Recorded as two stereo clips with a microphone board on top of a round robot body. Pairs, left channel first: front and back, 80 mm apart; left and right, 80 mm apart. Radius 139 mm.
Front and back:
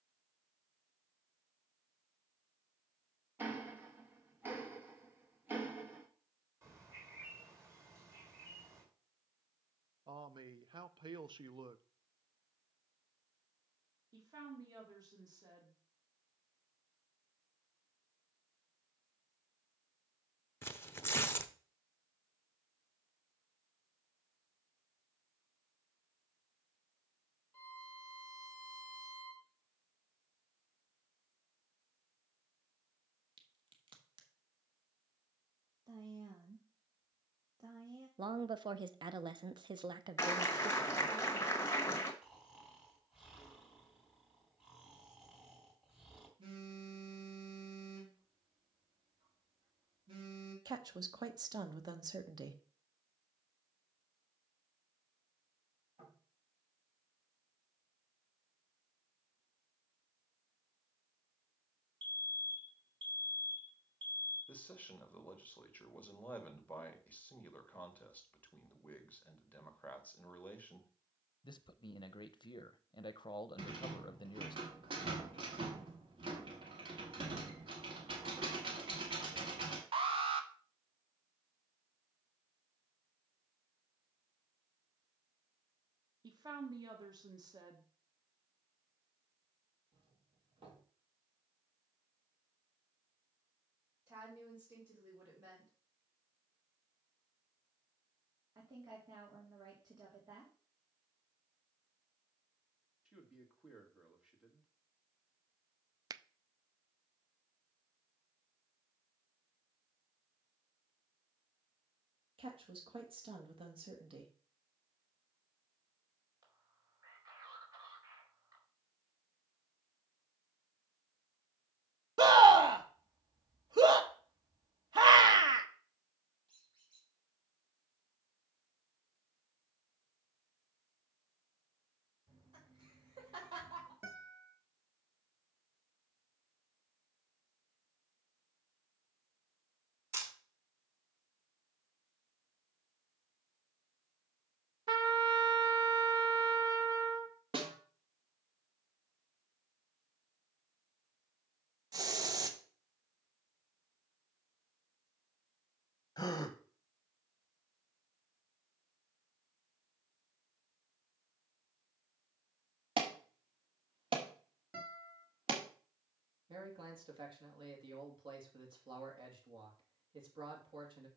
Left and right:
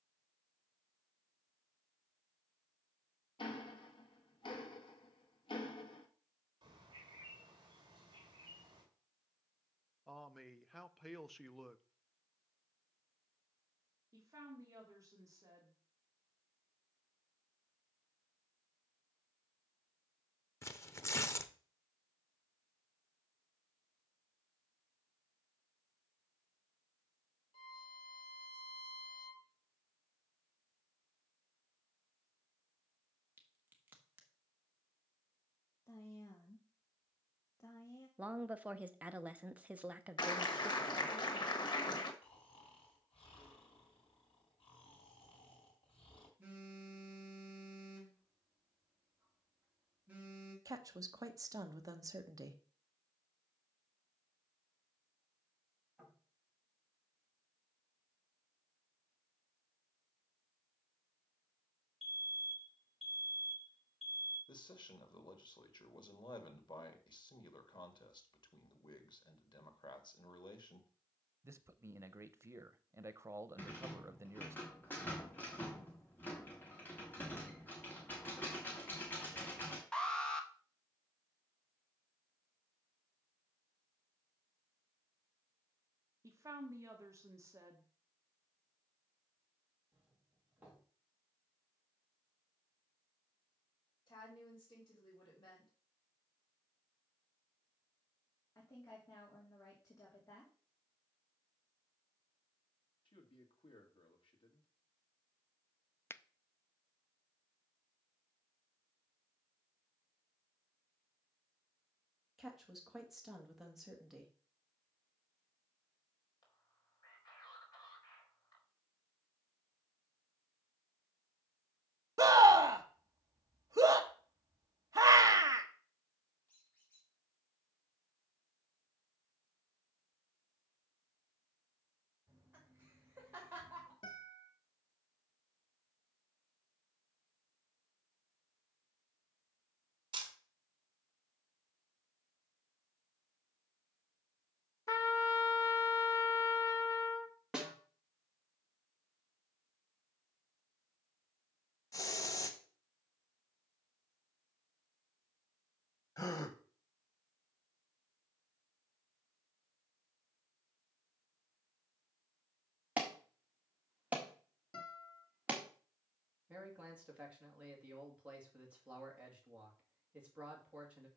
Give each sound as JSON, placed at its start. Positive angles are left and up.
{"t": 3.4, "sound": "ticking", "azimuth_deg": 115, "distance_m": 1.3}
{"t": 6.6, "sound": "a bird", "azimuth_deg": -125, "distance_m": 3.0}
{"t": 10.1, "sound": "a man speaking", "azimuth_deg": 180, "distance_m": 0.7}
{"t": 14.1, "sound": "a woman speaking", "azimuth_deg": -140, "distance_m": 2.5}
{"t": 20.6, "sound": "tearing paper", "azimuth_deg": 50, "distance_m": 0.9}
{"t": 27.5, "sound": "a violin", "azimuth_deg": 70, "distance_m": 1.0}
{"t": 33.4, "sound": "a crack", "azimuth_deg": -160, "distance_m": 1.4}
{"t": 35.9, "sound": "a woman speaking", "azimuth_deg": 145, "distance_m": 1.2}
{"t": 38.2, "sound": "a woman speaking", "azimuth_deg": -165, "distance_m": 0.9}
{"t": 40.2, "sound": "a clap", "azimuth_deg": 60, "distance_m": 1.4}
{"t": 42.2, "sound": "snoring", "azimuth_deg": 100, "distance_m": 2.5}
{"t": 46.4, "sound": "a phone buzzing", "azimuth_deg": -165, "distance_m": 2.5}
{"t": 50.6, "sound": "a woman speaking", "azimuth_deg": -140, "distance_m": 0.9}
{"t": 56.0, "sound": "knocking", "azimuth_deg": -175, "distance_m": 5.0}
{"t": 62.0, "sound": "a fire alarm", "azimuth_deg": 180, "distance_m": 3.0}
{"t": 64.5, "sound": "a man speaking", "azimuth_deg": 70, "distance_m": 1.7}
{"t": 71.4, "sound": "a man speaking", "azimuth_deg": -30, "distance_m": 0.5}
{"t": 73.6, "sound": "a rattle", "azimuth_deg": 155, "distance_m": 0.7}
{"t": 79.9, "sound": "an alarm", "azimuth_deg": 170, "distance_m": 0.9}
{"t": 86.2, "sound": "a woman speaking", "azimuth_deg": -145, "distance_m": 1.4}
{"t": 89.9, "sound": "a doorbell", "azimuth_deg": -165, "distance_m": 3.5}
{"t": 94.1, "sound": "a woman speaking", "azimuth_deg": 135, "distance_m": 3.0}
{"t": 98.5, "sound": "a woman speaking", "azimuth_deg": 140, "distance_m": 3.0}
{"t": 103.0, "sound": "a man speaking", "azimuth_deg": 100, "distance_m": 1.8}
{"t": 106.1, "sound": "a finger snap", "azimuth_deg": 150, "distance_m": 0.5}
{"t": 112.4, "sound": "a woman speaking", "azimuth_deg": -175, "distance_m": 1.6}
{"t": 116.4, "sound": "a man speaking", "azimuth_deg": 135, "distance_m": 4.5}
{"t": 122.2, "sound": "a scream", "azimuth_deg": -140, "distance_m": 1.1}
{"t": 126.5, "sound": "a squeak", "azimuth_deg": 155, "distance_m": 5.0}
{"t": 132.3, "sound": "laughter", "azimuth_deg": -160, "distance_m": 4.0}
{"t": 134.0, "sound": "a guitar", "azimuth_deg": 115, "distance_m": 1.0}
{"t": 140.1, "sound": "a camera shutter", "azimuth_deg": -120, "distance_m": 1.5}
{"t": 144.9, "sound": "a trumpet", "azimuth_deg": 140, "distance_m": 0.7}
{"t": 147.5, "sound": "a snare drum", "azimuth_deg": -170, "distance_m": 1.8}
{"t": 151.9, "sound": "a hiss", "azimuth_deg": 135, "distance_m": 1.1}
{"t": 156.2, "sound": "a gasp", "azimuth_deg": 40, "distance_m": 1.0}
{"t": 163.0, "sound": "an alarm", "azimuth_deg": -165, "distance_m": 1.6}
{"t": 164.7, "sound": "a guitar", "azimuth_deg": 110, "distance_m": 2.5}
{"t": 166.5, "sound": "a man speaking", "azimuth_deg": -165, "distance_m": 2.5}